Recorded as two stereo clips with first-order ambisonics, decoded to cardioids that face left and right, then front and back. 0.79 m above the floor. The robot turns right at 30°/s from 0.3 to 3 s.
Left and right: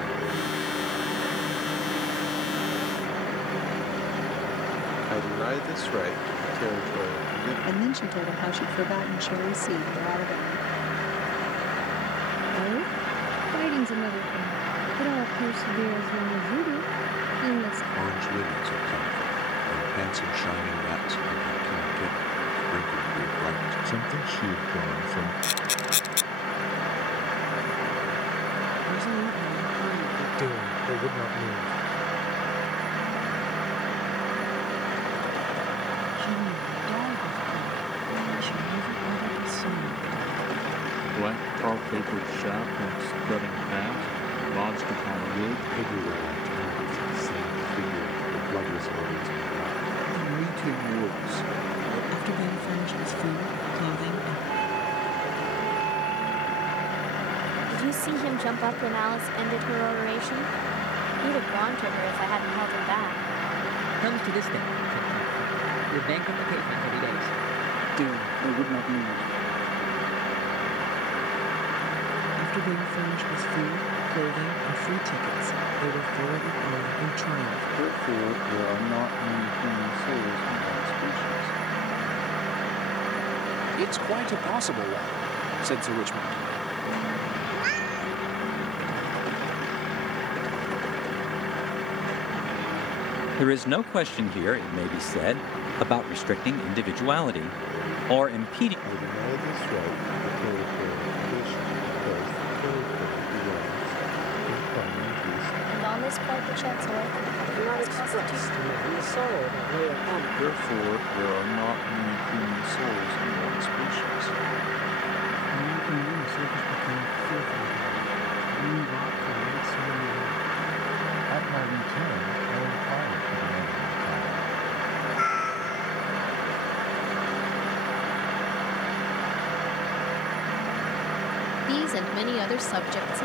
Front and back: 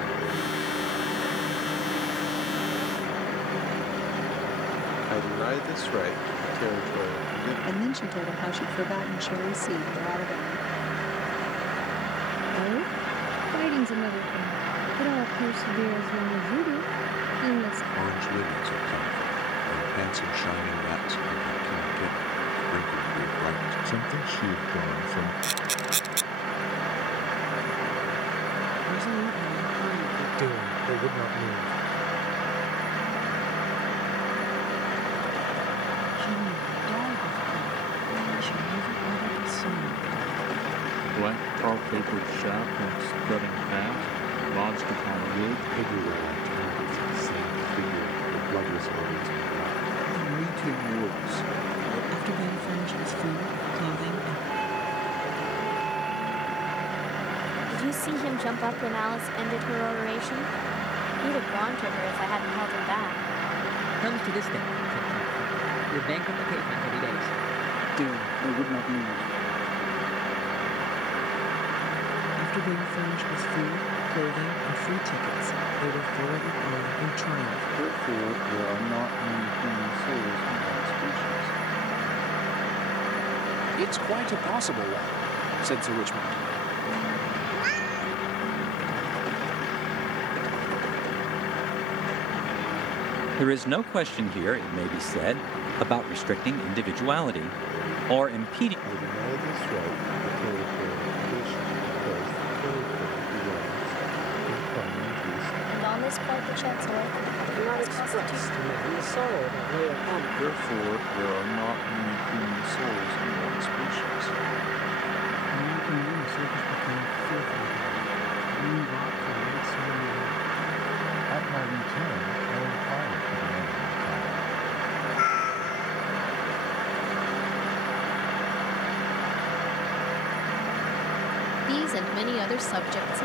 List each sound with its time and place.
5.1 s a man speaking: 10° left
7.7 s a woman speaking: 75° left
12.5 s a woman speaking: 140° right
17.9 s a man speaking: 20° left
23.9 s a man speaking: 20° left
25.4 s a camera shutter: 115° left
28.9 s a woman speaking: 130° right
30.4 s a man speaking: 165° left
36.2 s a woman speaking: 115° right
41.0 s a man speaking: 170° right
45.8 s a man speaking: 170° left
50.1 s a man speaking: 90° right
52.1 s a woman speaking: 120° left
54.5 s a flute: 100° right
57.7 s a woman speaking: 95° right
64.0 s a man speaking: 95° right
68.0 s a man speaking: 70° right
72.4 s a woman speaking: 45° right
77.8 s a man speaking: 85° left
83.8 s a man speaking: 125° right
87.5 s a cat meowing: 130° right
93.4 s a man speaking: 125° left
98.8 s a man speaking: 110° left
105.7 s a woman speaking: 15° left
107.4 s a man speaking: 135° right
110.4 s a man speaking: 70° left
115.5 s a man speaking: 35° left
121.3 s a man speaking: 105° right
125.1 s a cat meowing: 15° left
131.7 s a woman speaking: 60° left